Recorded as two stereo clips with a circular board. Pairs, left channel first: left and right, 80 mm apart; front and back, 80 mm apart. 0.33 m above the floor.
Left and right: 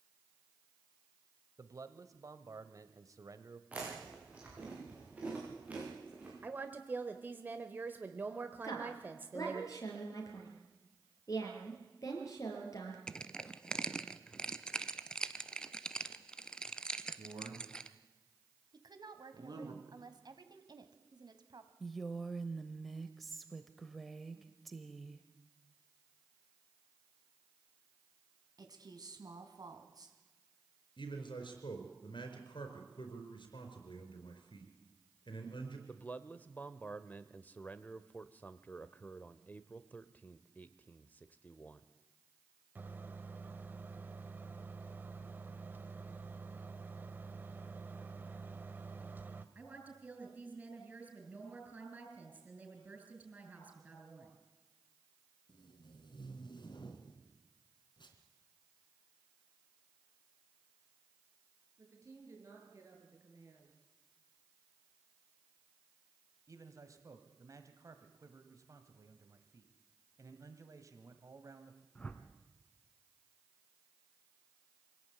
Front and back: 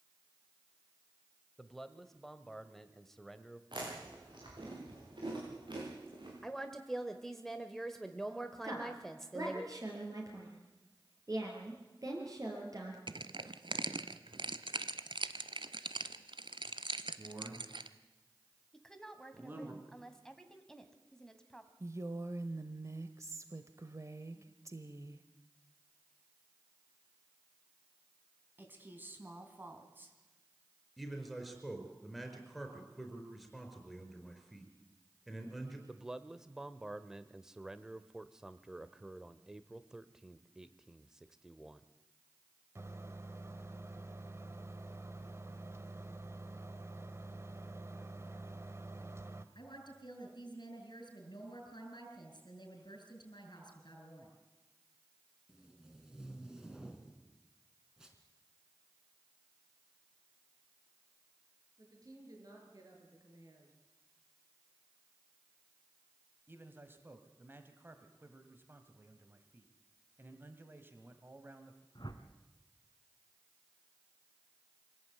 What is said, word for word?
The bloodless bombardment and surrender of I want to feel that these men of yours would no more climb God, my fence than they would. Let me show you my plan. The enemy then showed Don. War. It could not work in a room unless everything in it is in its proper. You're in the mix with Greg D. Excuse small faults. Even as I spoke, the magic carpet quivered responsively under my feet. And an unju- the bloodless bombardment and surrender of Fort Sumter occurred on April thirteenth, eighteen sixty-one. I want to feel that these men of yours would no more climb my fence than they would burst into my house without a warning. But the team did not get up at the command. Even as I spoke, the magic carpet quivered responsively under my feet, and an undulation went all round the...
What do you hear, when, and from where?
1.6 s a man speaking: 85° right, 1.5 m
3.7 s chewing: 160° right, 8.5 m
6.4 s a woman speaking: 80° right, 1.3 m
8.6 s a woman speaking: 135° left, 6.5 m
13.1 s crushing: 170° left, 0.9 m
17.2 s a man speaking: 115° right, 5 m
18.7 s a woman speaking: 80° right, 2 m
21.8 s a woman speaking: straight behind, 1.1 m
28.6 s a woman speaking: 115° right, 3.5 m
31.0 s a man speaking: 90° left, 4.5 m
35.9 s a man speaking: 110° left, 1.0 m
42.8 s a microwave: 145° right, 1.2 m
49.5 s a woman speaking: 20° right, 6 m
55.5 s tape being pulled: 100° left, 3 m
61.8 s a woman speaking: 140° right, 6 m
66.5 s a man speaking: 125° right, 1.9 m
72.0 s a whoosh: 15° left, 2.0 m